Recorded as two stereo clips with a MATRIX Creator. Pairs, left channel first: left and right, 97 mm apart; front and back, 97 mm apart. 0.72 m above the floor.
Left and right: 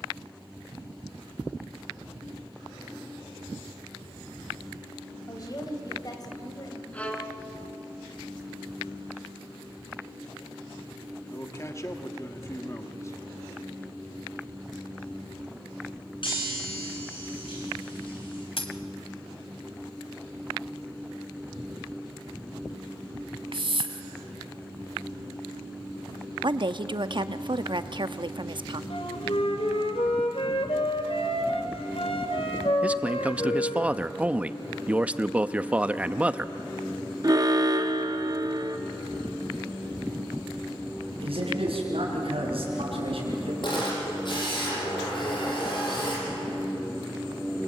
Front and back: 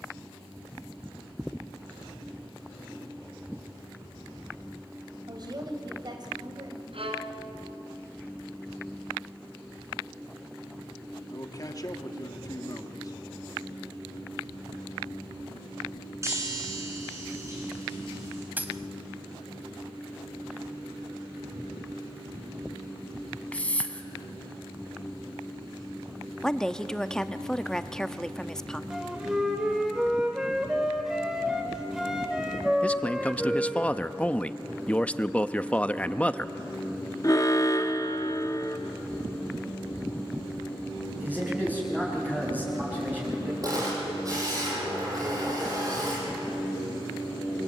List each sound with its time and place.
5.3 s a woman speaking: 140° left, 3 m
6.9 s a violin: 165° left, 2.5 m
11.3 s a man speaking: 40° left, 1.5 m
16.2 s a chime: 120° left, 8 m
18.6 s a dropped coin: 110° left, 1.6 m
23.5 s a whoosh: 75° right, 1.1 m
26.4 s a woman speaking: 80° right, 0.8 m
28.9 s a flute: 95° left, 2.5 m
32.8 s a man speaking: 45° right, 0.6 m
37.2 s an alarm: 45° right, 1.0 m
41.2 s a man speaking: 110° right, 4.5 m
43.6 s a camera shutter: 125° left, 8 m